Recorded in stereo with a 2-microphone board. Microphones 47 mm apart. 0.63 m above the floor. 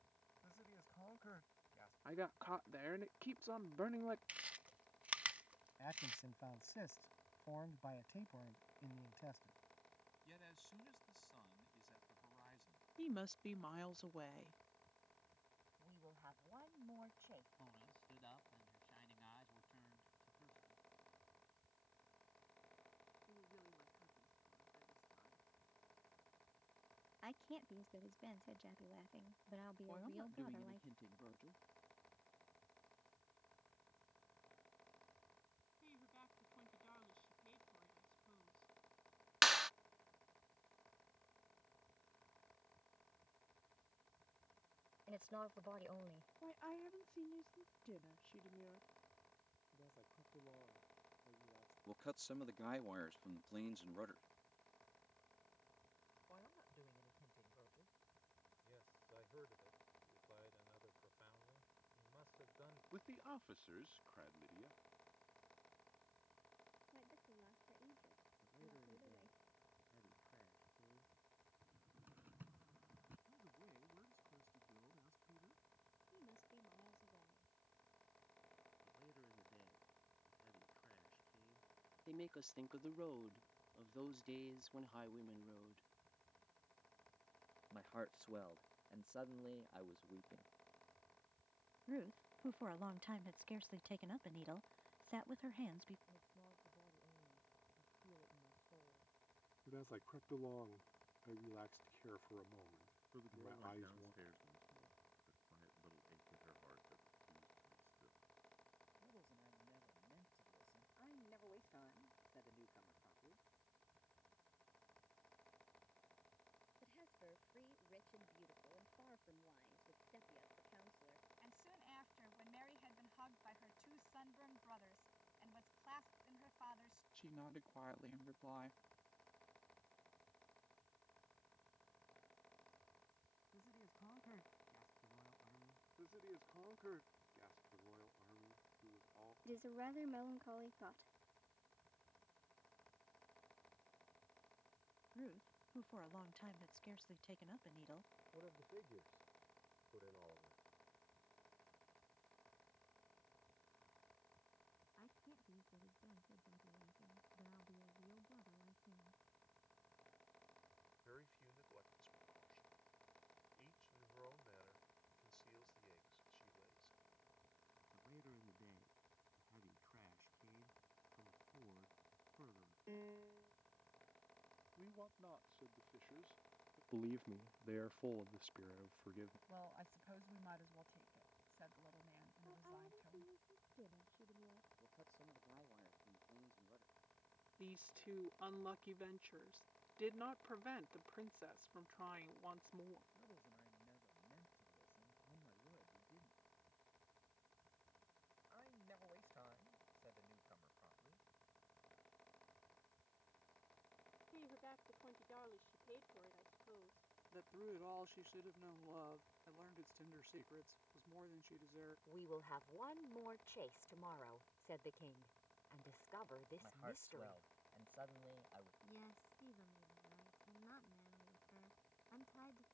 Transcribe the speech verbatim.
The city is conquered. I got caught there and it keeps on burning like... Atkinson found cysts formed by a tapeworm in the intestine. Yet as soon as the sun is at the horizon... He must be miles away. We will have one more chase. Mona stood up and her shining eyes were turned to Thurston. We really must have these gone by this time. I can't be as good as Ben, said Jappy, laughing, but I'll be Boy, a real brother like... I'm not doing any hinting, Virgil. Pay her back the twenty dollars she paid for it, I suppose. And it's not for body only. Why, I haven't seen you since dinner, she demurred. Yes, I crept along. We'll cut some of the guy wires from the planes and rudder. Why, I'm not doing any hinting, Virgil. Yes, I heard of it, replied another profoundly. He must have done... With the officers, cried Lydia. Why, this will last for ages. But later in the day, the heavy crash, okay? By the way, where does Krusty build? Asked Peter. He must be miles away. But later in the day, the heavy crash came. They make us think of the road, of those days when highwaymen rode. My heart swelled, and suddenly I was weeping. Ruth, who for a long time had scarcely taken up a needle, sat with her hands before... It's not the body only. I feel it in my soul. But as I crept along, I relaxed care for a moment. So the girl went downstairs once more, with a quiet little ache in her heart that refused to be still. Nettles and I never meant to listen. I never waste time, said the newcomer promptly. But Hesper, free, rich, and beautiful, and far from wise, with Stepia for counselor. And soon after, when Mary had been hugged by her two sunburned brothers, and was clasped in her father's... She nodded quietly in reply. The city is conquered, gasped the royal army. The city is conquered, gasped the royal army, who was all... It is a rather melancholy thought. Ruth, who for a long time had scarcely taken up a needle... What of the figures? Put in Oliver. I can't be as good as Ben, said Jappy, laughing, but I'll be a real brother like him. Very few neglect this precaution. Each, in her own manner, conceals the eggs she lays. But later in the day, the heavy crash came from a ford further. We wot not, said the fishers, but believe me, they are full of the spirit of forgiveness. Well, I suppose we might as well take it, said the little man in a resigned tone. We'll cut some of the guy wires from the planes and rudder. These two unlucky ventures did not prevent the princess from trying once more. Nettles and I never meant to listen. On my word, we didn't. I never waste time, said the newcomer promptly. Pay her back the twenty dollars she paid for it, I suppose. That through it all she should have known love, had learned its tender secrets, was more than she deserved. We will have one more chase tomorrow, said the king, and discover this mystery. My heart swelled, and suddenly I was... Yes, Stephen may be right. I'm not manly with her. I'm tied to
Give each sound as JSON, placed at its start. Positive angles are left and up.
{"t": 0.4, "sound": "a man speaking", "side_deg": 70}
{"t": 2.0, "sound": "a woman speaking", "side_deg": -45}
{"t": 4.3, "sound": "chewing", "side_deg": -30}
{"t": 5.8, "sound": "a man speaking", "side_deg": 65}
{"t": 10.2, "sound": "a man speaking", "side_deg": 0}
{"t": 13.0, "sound": "a woman speaking", "side_deg": 10}
{"t": 15.8, "sound": "a woman speaking", "side_deg": -70}
{"t": 17.6, "sound": "a man speaking", "side_deg": 25}
{"t": 23.3, "sound": "a woman speaking", "side_deg": 80}
{"t": 27.2, "sound": "a woman speaking", "side_deg": -5}
{"t": 29.9, "sound": "a woman speaking", "side_deg": 30}
{"t": 35.8, "sound": "a woman speaking", "side_deg": 25}
{"t": 39.4, "sound": "a clap", "side_deg": -5}
{"t": 45.1, "sound": "a woman speaking", "side_deg": -30}
{"t": 46.4, "sound": "a woman speaking", "side_deg": 20}
{"t": 49.7, "sound": "a man speaking", "side_deg": 70}
{"t": 51.9, "sound": "a man speaking", "side_deg": 5}
{"t": 56.3, "sound": "a woman speaking", "side_deg": 70}
{"t": 58.6, "sound": "a man speaking", "side_deg": -55}
{"t": 62.9, "sound": "a man speaking", "side_deg": -25}
{"t": 66.9, "sound": "a woman speaking", "side_deg": -55}
{"t": 68.4, "sound": "a man speaking", "side_deg": 50}
{"t": 71.6, "sound": "a cupboard door", "side_deg": -45}
{"t": 73.3, "sound": "a man speaking", "side_deg": -70}
{"t": 76.1, "sound": "a woman speaking", "side_deg": 65}
{"t": 78.8, "sound": "a man speaking", "side_deg": 25}
{"t": 82.1, "sound": "a woman speaking", "side_deg": -15}
{"t": 87.7, "sound": "a man speaking", "side_deg": -20}
{"t": 91.9, "sound": "a woman speaking", "side_deg": -30}
{"t": 96.1, "sound": "a woman speaking", "side_deg": 55}
{"t": 99.7, "sound": "a man speaking", "side_deg": 50}
{"t": 103.1, "sound": "a man speaking", "side_deg": -60}
{"t": 109.0, "sound": "a man speaking", "side_deg": -75}
{"t": 111.0, "sound": "a man speaking", "side_deg": 50}
{"t": 116.8, "sound": "a woman speaking", "side_deg": 25}
{"t": 121.4, "sound": "a woman speaking", "side_deg": -20}
{"t": 127.1, "sound": "a woman speaking", "side_deg": 20}
{"t": 133.5, "sound": "a man speaking", "side_deg": 80}
{"t": 136.0, "sound": "a man speaking", "side_deg": -35}
{"t": 139.4, "sound": "a woman speaking", "side_deg": -50}
{"t": 145.2, "sound": "a woman speaking", "side_deg": 20}
{"t": 148.3, "sound": "a man speaking", "side_deg": -55}
{"t": 155.0, "sound": "a woman speaking", "side_deg": 65}
{"t": 161.1, "sound": "a man speaking", "side_deg": 10}
{"t": 167.9, "sound": "a man speaking", "side_deg": -75}
{"t": 172.9, "sound": "a piano", "side_deg": -75}
{"t": 174.8, "sound": "a man speaking", "side_deg": -25}
{"t": 176.9, "sound": "a man speaking", "side_deg": -25}
{"t": 179.5, "sound": "a woman speaking", "side_deg": -60}
{"t": 182.4, "sound": "a woman speaking", "side_deg": -55}
{"t": 184.8, "sound": "a man speaking", "side_deg": -85}
{"t": 187.6, "sound": "a woman speaking", "side_deg": -35}
{"t": 193.1, "sound": "a man speaking", "side_deg": 50}
{"t": 198.5, "sound": "a man speaking", "side_deg": -60}
{"t": 204.3, "sound": "a woman speaking", "side_deg": 55}
{"t": 207.3, "sound": "a woman speaking", "side_deg": -65}
{"t": 212.1, "sound": "a woman speaking", "side_deg": 70}
{"t": 216.6, "sound": "a man speaking", "side_deg": -40}
{"t": 218.8, "sound": "a woman speaking", "side_deg": 60}